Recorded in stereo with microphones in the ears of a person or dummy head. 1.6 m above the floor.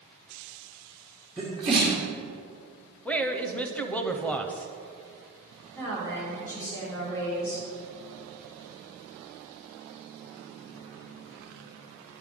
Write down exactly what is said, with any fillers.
Where is Mister Wilberfloss? Now then, she sang our ways.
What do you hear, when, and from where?
1.4 s a sneeze: 5° right (ahead or behind), 1.4 m
3.0 s a woman speaking: 5° left (ahead or behind), 0.6 m
5.8 s a woman speaking: 15° left (ahead or behind), 2 m